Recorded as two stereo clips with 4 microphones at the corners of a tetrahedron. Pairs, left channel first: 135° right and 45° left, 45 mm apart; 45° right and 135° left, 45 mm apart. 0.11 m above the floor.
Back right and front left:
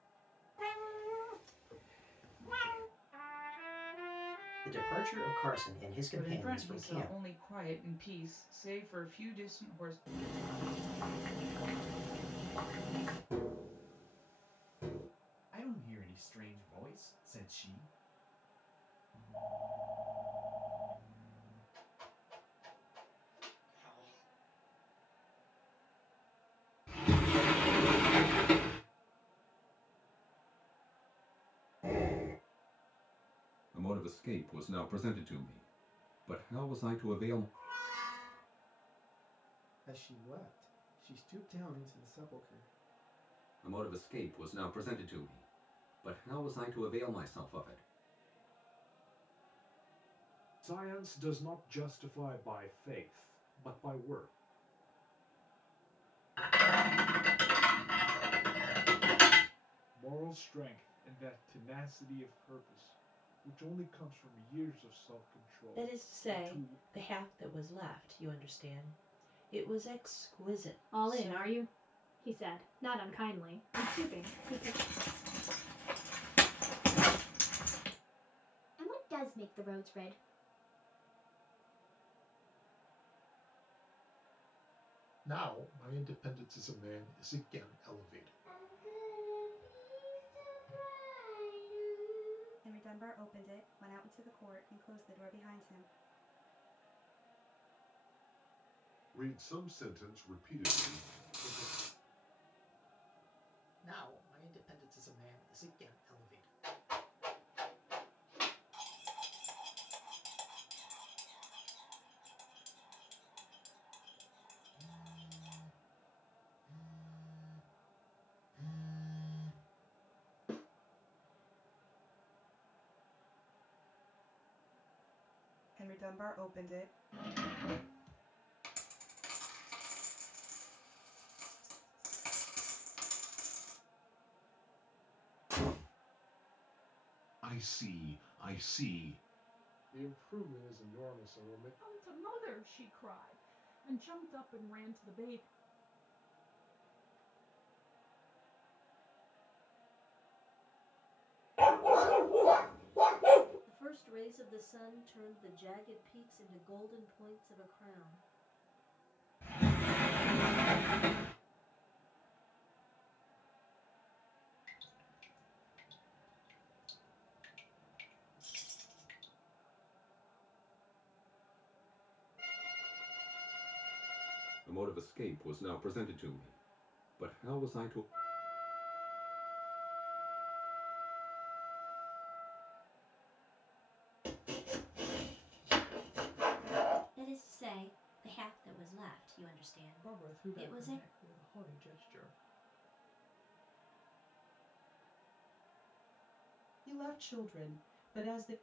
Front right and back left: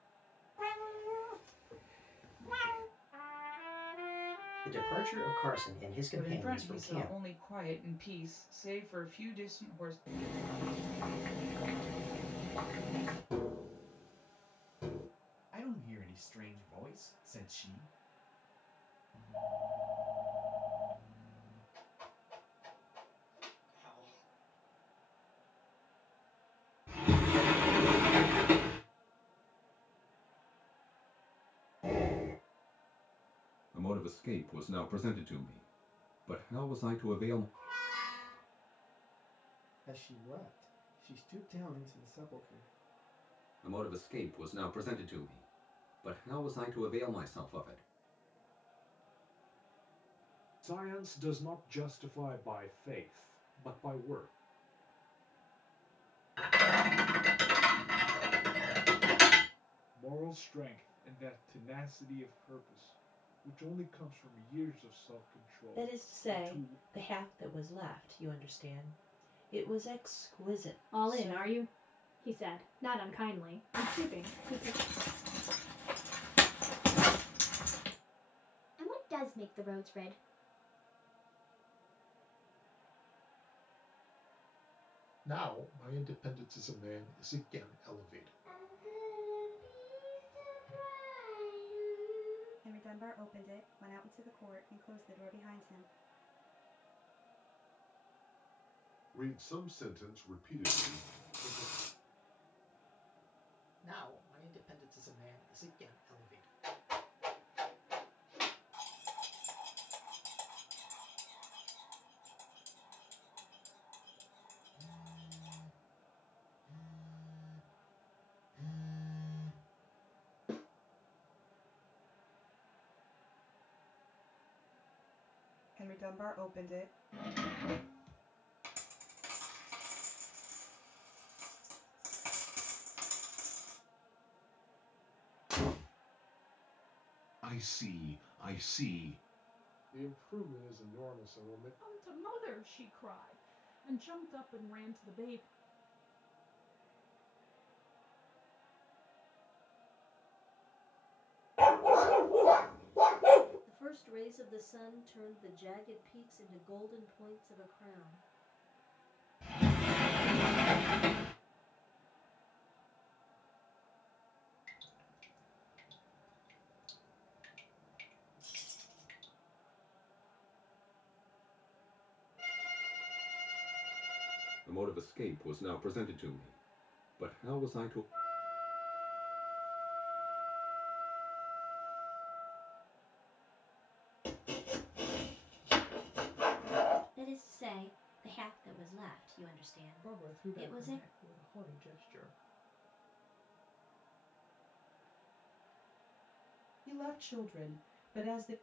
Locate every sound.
0.6 s a cat meowing: 140° left, 1.4 m; by 2.9 s 135° right, 0.8 m
3.1 s a trumpet: 130° left, 1.4 m
4.7 s a man speaking: 35° right, 1.5 m
6.2 s a woman speaking: 100° right, 1.7 m
10.1 s boiling: 30° right, 0.8 m
13.3 s tapping: 75° left, 1.3 m
15.5 s a man speaking: 105° right, 1.7 m
19.1 s a phone ringing: 60° left, 1.7 m
21.7 s a whoosh: 45° right, 1.7 m
26.9 s a sliding door: 155° left, 1.2 m
31.8 s breathing: 40° left, 1.1 m
33.7 s a man speaking: 40° right, 1.8 m
37.5 s a squeak: 60° left, 0.9 m
39.9 s a man speaking: 30° right, 2.0 m
43.6 s a man speaking: 95° right, 1.2 m
50.6 s a man speaking: 85° right, 1.3 m
56.4 s a rattle: 135° right, 0.7 m
60.0 s a man speaking: 80° right, 1.1 m
65.8 s a woman speaking: 25° right, 1.4 m
70.9 s a woman speaking: 95° left, 1.2 m
73.7 s a zipper: 90° right, 0.7 m
78.8 s a woman speaking: 160° right, 1.1 m
85.2 s a man speaking: 20° right, 1.3 m
88.5 s singing: 115° right, 1.2 m
92.6 s a woman speaking: 140° left, 1.6 m
99.1 s a man speaking: 50° right, 1.6 m
100.7 s a hiss: 30° right, 1.2 m
103.8 s a man speaking: 150° left, 1.9 m
106.6 s a whoosh: 115° right, 1.7 m
108.7 s cutlery clinking: 40° right, 1.4 m
114.8 s a phone buzzing: 85° right, 1.5 m
120.5 s a snare drum: straight behind, 1.4 m
125.8 s a woman speaking: 40° right, 1.9 m
127.1 s a drawer: 80° right, 0.8 m
128.6 s a dropped coin: 155° left, 1.1 m
135.5 s a gunshot: 60° left, 0.8 m
137.4 s a man speaking: 105° right, 1.1 m
139.9 s a man speaking: 45° right, 1.6 m
141.8 s a woman speaking: 60° left, 1.7 m
151.6 s a dog barking: 80° right, 0.9 m
153.7 s a woman speaking: 105° right, 1.2 m
159.4 s a sliding door: 150° right, 1.0 m
164.7 s dripping: 70° right, 1.9 m
168.4 s keys jangling: 110° left, 1.3 m
172.4 s a violin: 65° left, 1.3 m
174.7 s a man speaking: straight behind, 1.6 m
178.1 s a flute: 110° right, 1.5 m
184.2 s chopping: 5° right, 1.0 m
187.2 s a woman speaking: 125° left, 1.3 m
190.0 s a woman speaking: 160° left, 1.1 m
196.9 s a woman speaking: 145° left, 1.8 m